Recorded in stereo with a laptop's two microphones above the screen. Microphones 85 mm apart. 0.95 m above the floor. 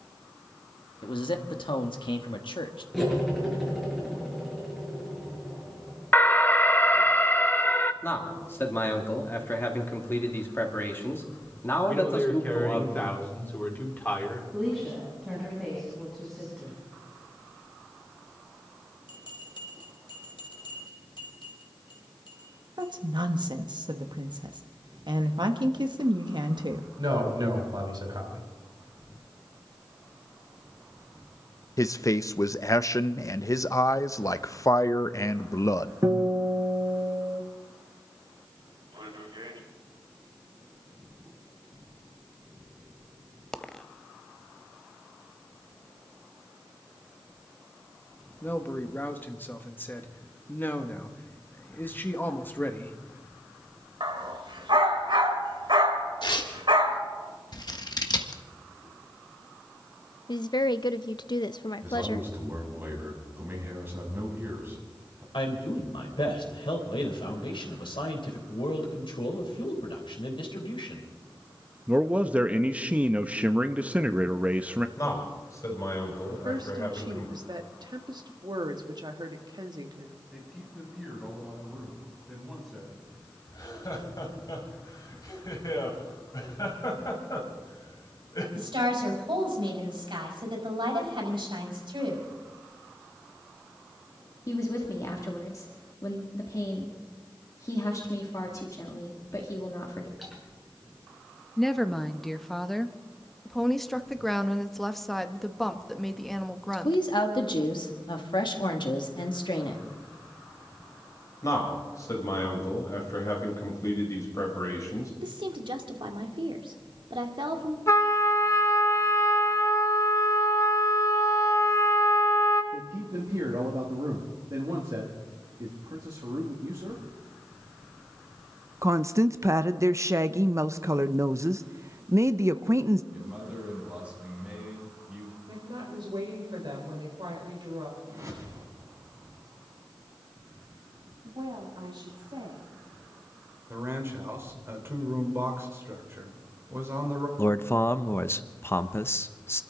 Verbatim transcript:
It was as if the tones came from a church. Now, said my uncle, after having completed these preparations, now we let us move carrying thousands who are too tired. Felicia turned her face towards her sister. That's nonsense, said the princess. And if I can kiss him, you can too. No, no, Flavia said calmly. His face was ashen, and his eyes like fire and blood. Melbury roused himself and said, "No, no. Is she almost ready?" It is very good of you to do this for my it's pleasure. It's always to learn later. Humming hares have no ears. I'm doing my best to help lay the foundation of a scientific world control of fuel production and distribution. Nor was there any sheen of shimmering disintegrator rays from... No, said my uncle. First in sheen was that tempest of words which I heard at Kensington. They peeped and peered all around the room. Then one said, The stars are holes made in the sky so that the light of heaven shines through. He was with me afterwards, with the pain. He hushed me far too gently, but he will not forget. Never mind, dear father. The pony struck the ground on its left side with a bump that made the animal grunt. Squeeze out the juice of fresh oranges and strain it. Now, said my uncle, after having completed these preparations. This seemed to justify my fears, but I fell from... They peeped and peered all about the room. Then one said, Is Princess Harut with you, sir? Constance patted their shaggy, mouse-colored noses, made the acquaintance... Your mother and blossoming maid, you... Macbeth was waiting for them when they quietly drew up. Well, I should say. The ranch house, a two-room box structure, was on the road. Lord Fawn was pompous,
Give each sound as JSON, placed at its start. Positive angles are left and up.
{"t": 1.0, "sound": "a man speaking", "side_deg": 75, "distance_m": 1.4}
{"t": 2.9, "sound": "cutlery clinking", "side_deg": 0, "distance_m": 8.5}
{"t": 6.1, "sound": "an alarm", "side_deg": 25, "distance_m": 0.8}
{"t": 8.0, "sound": "a man speaking", "side_deg": 30, "distance_m": 1.8}
{"t": 11.9, "sound": "a man speaking", "side_deg": 20, "distance_m": 2.5}
{"t": 14.5, "sound": "a woman speaking", "side_deg": 0, "distance_m": 8.0}
{"t": 19.1, "sound": "a bell", "side_deg": 80, "distance_m": 5.0}
{"t": 22.8, "sound": "a woman speaking", "side_deg": -65, "distance_m": 1.4}
{"t": 27.0, "sound": "a man speaking", "side_deg": -60, "distance_m": 3.5}
{"t": 31.8, "sound": "a man speaking", "side_deg": 40, "distance_m": 0.6}
{"t": 36.0, "sound": "a guitar", "side_deg": -45, "distance_m": 2.5}
{"t": 38.9, "sound": "a man speaking", "side_deg": -75, "distance_m": 4.0}
{"t": 43.5, "sound": "a dropped coin", "side_deg": 10, "distance_m": 0.7}
{"t": 48.4, "sound": "a man speaking", "side_deg": 25, "distance_m": 1.6}
{"t": 54.0, "sound": "a dog barking", "side_deg": -80, "distance_m": 2.0}
{"t": 56.2, "sound": "tearing paper", "side_deg": 70, "distance_m": 1.7}
{"t": 57.5, "sound": "scissors", "side_deg": 55, "distance_m": 1.3}
{"t": 60.3, "sound": "a woman speaking", "side_deg": 60, "distance_m": 0.6}
{"t": 61.8, "sound": "a man speaking", "side_deg": -25, "distance_m": 6.5}
{"t": 65.3, "sound": "a man speaking", "side_deg": 85, "distance_m": 3.5}
{"t": 71.9, "sound": "a man speaking", "side_deg": -15, "distance_m": 0.8}
{"t": 75.0, "sound": "a man speaking", "side_deg": 40, "distance_m": 5.0}
{"t": 76.3, "sound": "a woman speaking", "side_deg": -60, "distance_m": 1.6}
{"t": 80.3, "sound": "a man speaking", "side_deg": 0, "distance_m": 7.0}
{"t": 83.5, "sound": "laughter", "side_deg": 45, "distance_m": 5.5}
{"t": 88.5, "sound": "a woman speaking", "side_deg": -80, "distance_m": 5.5}
{"t": 94.5, "sound": "a woman speaking", "side_deg": 40, "distance_m": 2.0}
{"t": 100.2, "sound": "a splash", "side_deg": 0, "distance_m": 7.0}
{"t": 101.6, "sound": "a woman speaking", "side_deg": 5, "distance_m": 1.0}
{"t": 103.5, "sound": "a woman speaking", "side_deg": 5, "distance_m": 0.8}
{"t": 106.7, "sound": "a woman speaking", "side_deg": 70, "distance_m": 1.9}
{"t": 111.4, "sound": "a man speaking", "side_deg": 40, "distance_m": 5.5}
{"t": 115.2, "sound": "a woman speaking", "side_deg": -70, "distance_m": 1.9}
{"t": 117.9, "sound": "a trumpet", "side_deg": 40, "distance_m": 1.6}
{"t": 122.7, "sound": "a man speaking", "side_deg": -60, "distance_m": 1.9}
{"t": 128.8, "sound": "a woman speaking", "side_deg": -35, "distance_m": 0.6}
{"t": 133.1, "sound": "a man speaking", "side_deg": -15, "distance_m": 6.5}
{"t": 135.4, "sound": "a woman speaking", "side_deg": -70, "distance_m": 4.0}
{"t": 138.1, "sound": "a whoosh", "side_deg": -35, "distance_m": 9.0}
{"t": 141.2, "sound": "a woman speaking", "side_deg": -65, "distance_m": 6.5}
{"t": 143.7, "sound": "a man speaking", "side_deg": -30, "distance_m": 4.0}
{"t": 147.4, "sound": "a man speaking", "side_deg": 30, "distance_m": 0.5}